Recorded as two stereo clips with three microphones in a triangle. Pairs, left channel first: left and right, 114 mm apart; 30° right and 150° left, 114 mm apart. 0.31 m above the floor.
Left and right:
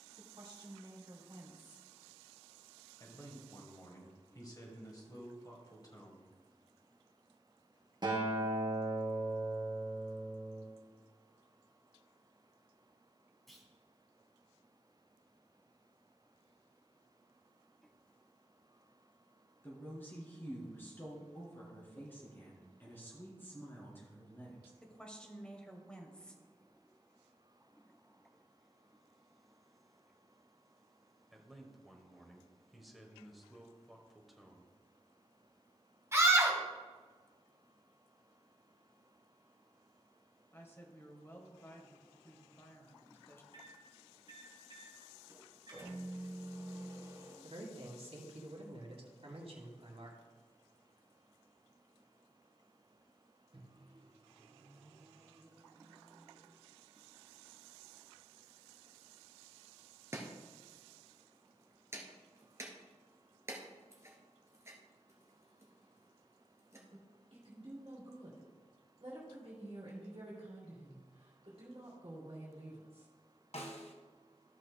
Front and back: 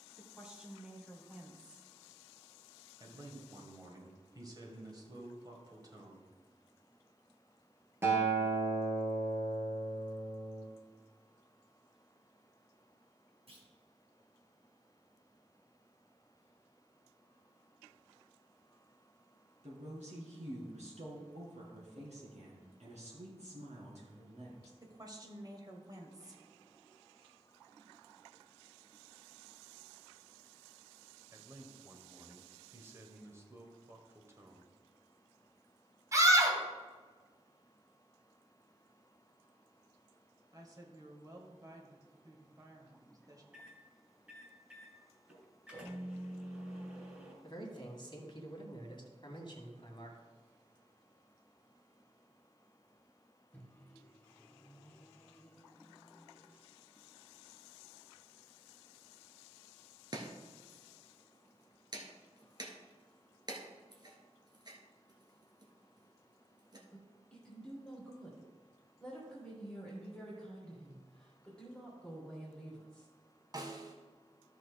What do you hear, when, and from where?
0.2 s a woman speaking: 130° right, 2.0 m
3.0 s a man speaking: 120° left, 1.6 m
8.0 s a guitar: 140° right, 2 m
13.5 s a clunk: straight behind, 2 m
19.6 s a woman speaking: 160° left, 3 m
24.8 s a woman speaking: 165° left, 1.4 m
31.3 s a man speaking: straight behind, 1.2 m
36.1 s a scream: 150° right, 1.6 m
40.5 s a woman speaking: 135° left, 1.5 m
43.5 s a microwave: 135° right, 3.5 m
47.4 s a man speaking: 75° right, 1.9 m
53.5 s a microwave: 100° right, 1.1 m
60.1 s chopping: 155° right, 1.7 m
66.9 s a woman speaking: 120° right, 3 m
73.5 s a snare drum: 95° left, 1.2 m